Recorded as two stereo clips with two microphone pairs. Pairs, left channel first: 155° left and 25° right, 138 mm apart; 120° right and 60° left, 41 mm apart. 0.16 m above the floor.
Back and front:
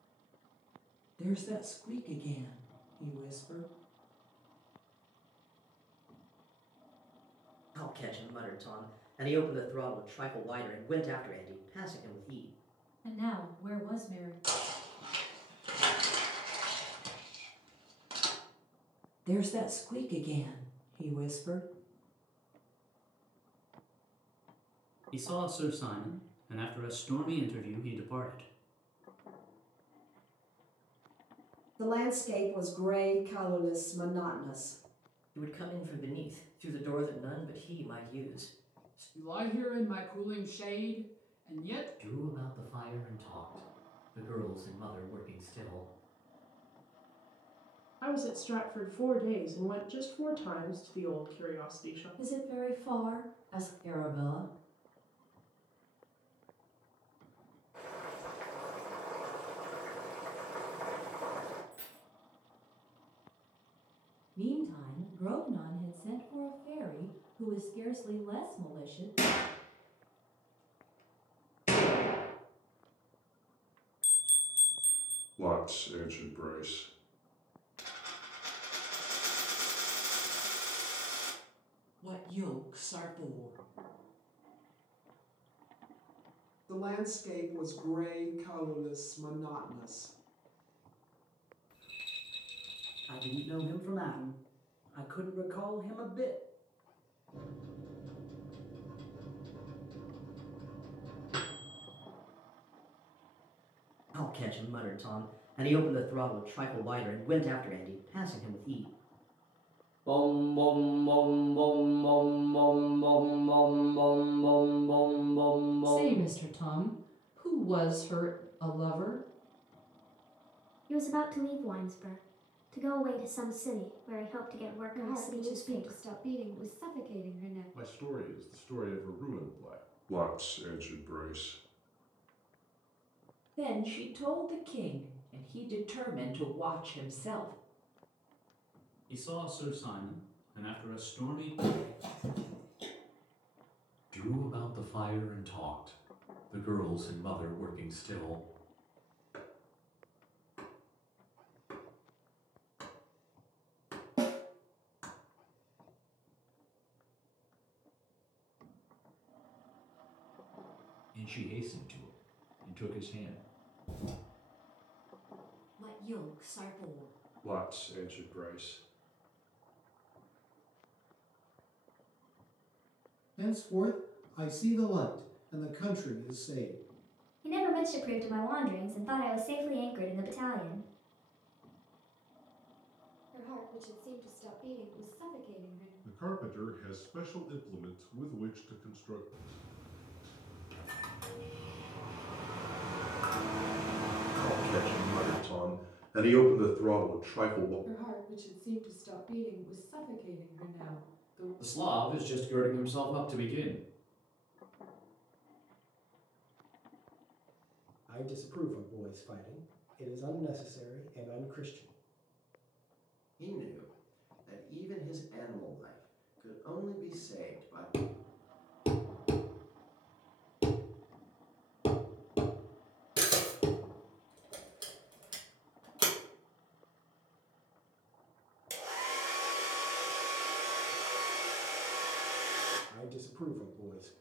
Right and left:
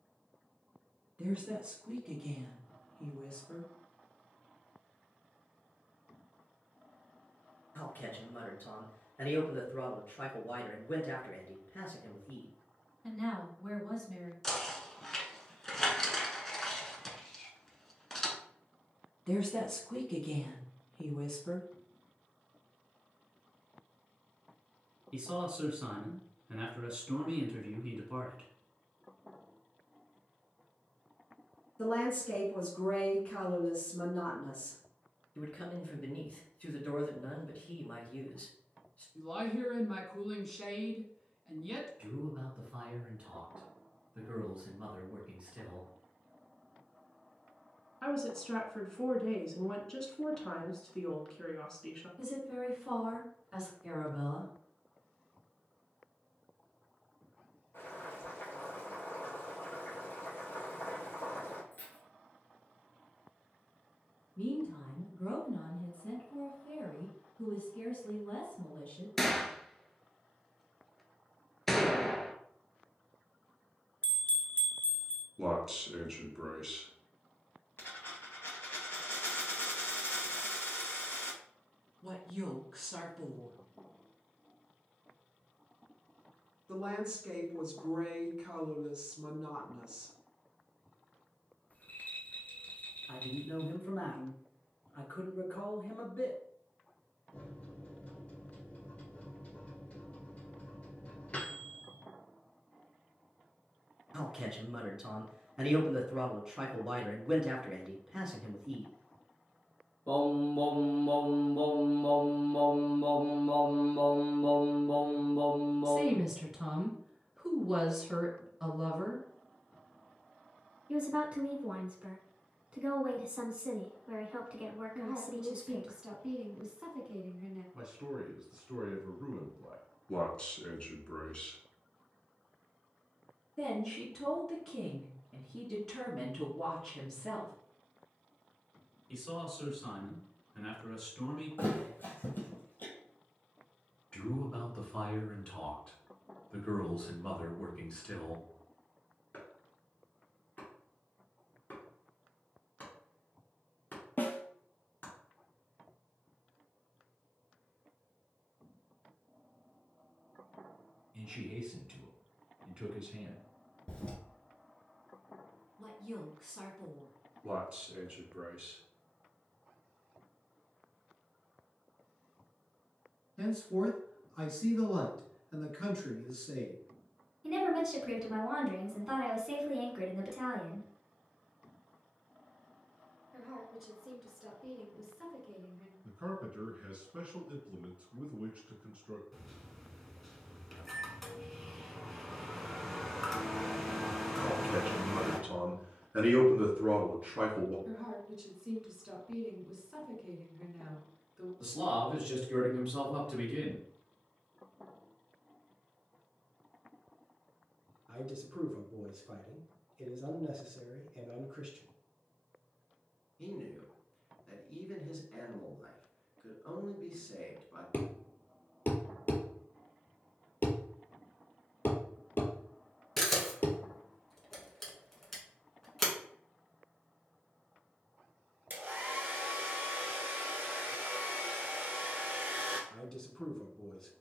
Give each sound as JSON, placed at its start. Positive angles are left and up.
{"t": 1.2, "sound": "a woman speaking", "azimuth_deg": 45, "distance_m": 1.3}
{"t": 7.8, "sound": "a man speaking", "azimuth_deg": -125, "distance_m": 2.0}
{"t": 13.0, "sound": "a woman speaking", "azimuth_deg": 175, "distance_m": 1.4}
{"t": 14.4, "sound": "knocking", "azimuth_deg": -45, "distance_m": 0.9}
{"t": 19.3, "sound": "a woman speaking", "azimuth_deg": -60, "distance_m": 1.2}
{"t": 25.1, "sound": "a man speaking", "azimuth_deg": 60, "distance_m": 1.2}
{"t": 31.8, "sound": "a woman speaking", "azimuth_deg": -65, "distance_m": 1.9}
{"t": 35.4, "sound": "a man speaking", "azimuth_deg": -145, "distance_m": 1.4}
{"t": 39.1, "sound": "a woman speaking", "azimuth_deg": 160, "distance_m": 1.1}
{"t": 42.0, "sound": "a man speaking", "azimuth_deg": 30, "distance_m": 1.5}
{"t": 48.0, "sound": "a woman speaking", "azimuth_deg": 170, "distance_m": 1.2}
{"t": 52.2, "sound": "a woman speaking", "azimuth_deg": -10, "distance_m": 2.0}
{"t": 57.7, "sound": "boiling", "azimuth_deg": -110, "distance_m": 2.0}
{"t": 61.7, "sound": "keys jangling", "azimuth_deg": -95, "distance_m": 1.5}
{"t": 64.4, "sound": "a woman speaking", "azimuth_deg": -95, "distance_m": 2.0}
{"t": 69.2, "sound": "a gunshot", "azimuth_deg": 150, "distance_m": 0.5}
{"t": 74.0, "sound": "a bell", "azimuth_deg": -70, "distance_m": 0.6}
{"t": 75.4, "sound": "a man speaking", "azimuth_deg": 125, "distance_m": 1.2}
{"t": 77.8, "sound": "a dropped coin", "azimuth_deg": -95, "distance_m": 2.0}
{"t": 82.0, "sound": "a woman speaking", "azimuth_deg": -30, "distance_m": 1.4}
{"t": 86.7, "sound": "a woman speaking", "azimuth_deg": 5, "distance_m": 1.4}
{"t": 91.7, "sound": "a rattle", "azimuth_deg": -160, "distance_m": 0.9}
{"t": 93.1, "sound": "a man speaking", "azimuth_deg": -125, "distance_m": 1.9}
{"t": 97.3, "sound": "a microwave", "azimuth_deg": -75, "distance_m": 2.0}
{"t": 104.1, "sound": "a man speaking", "azimuth_deg": 15, "distance_m": 1.2}
{"t": 110.1, "sound": "singing", "azimuth_deg": -95, "distance_m": 2.0}
{"t": 115.8, "sound": "a woman speaking", "azimuth_deg": 135, "distance_m": 1.7}
{"t": 120.9, "sound": "a woman speaking", "azimuth_deg": 45, "distance_m": 1.3}
{"t": 125.0, "sound": "a woman speaking", "azimuth_deg": 40, "distance_m": 1.0}
{"t": 127.7, "sound": "a man speaking", "azimuth_deg": 65, "distance_m": 1.3}
{"t": 130.1, "sound": "a man speaking", "azimuth_deg": -75, "distance_m": 1.2}
{"t": 133.6, "sound": "a woman speaking", "azimuth_deg": -45, "distance_m": 1.6}
{"t": 139.1, "sound": "a man speaking", "azimuth_deg": 155, "distance_m": 1.7}
{"t": 141.6, "sound": "a thud", "azimuth_deg": -155, "distance_m": 1.4}
{"t": 144.1, "sound": "a man speaking", "azimuth_deg": -175, "distance_m": 1.4}
{"t": 149.3, "sound": "chopping", "azimuth_deg": -140, "distance_m": 1.6}
{"t": 154.2, "sound": "a snare drum", "azimuth_deg": -85, "distance_m": 0.7}
{"t": 161.1, "sound": "a man speaking", "azimuth_deg": 75, "distance_m": 1.3}
{"t": 163.9, "sound": "a toilet flushing", "azimuth_deg": 180, "distance_m": 0.9}
{"t": 165.8, "sound": "a woman speaking", "azimuth_deg": 170, "distance_m": 1.6}
{"t": 167.4, "sound": "a man speaking", "azimuth_deg": 80, "distance_m": 1.1}
{"t": 173.4, "sound": "a man speaking", "azimuth_deg": 175, "distance_m": 1.8}
{"t": 177.4, "sound": "a woman speaking", "azimuth_deg": 0, "distance_m": 1.5}
{"t": 183.3, "sound": "a woman speaking", "azimuth_deg": -25, "distance_m": 1.7}
{"t": 186.0, "sound": "a man speaking", "azimuth_deg": 75, "distance_m": 1.5}
{"t": 189.3, "sound": "a microwave", "azimuth_deg": -40, "distance_m": 0.9}
{"t": 194.4, "sound": "a man speaking", "azimuth_deg": 25, "distance_m": 1.9}
{"t": 197.8, "sound": "a woman speaking", "azimuth_deg": 125, "distance_m": 1.4}
{"t": 201.6, "sound": "a man speaking", "azimuth_deg": 120, "distance_m": 1.7}
{"t": 208.1, "sound": "a man speaking", "azimuth_deg": 20, "distance_m": 1.4}
{"t": 213.4, "sound": "a man speaking", "azimuth_deg": -175, "distance_m": 1.4}
{"t": 217.9, "sound": "a thud", "azimuth_deg": -160, "distance_m": 0.7}
{"t": 223.2, "sound": "a camera shutter", "azimuth_deg": -45, "distance_m": 1.2}
{"t": 228.7, "sound": "a hair dryer", "azimuth_deg": 35, "distance_m": 1.0}
{"t": 232.9, "sound": "a man speaking", "azimuth_deg": -70, "distance_m": 1.1}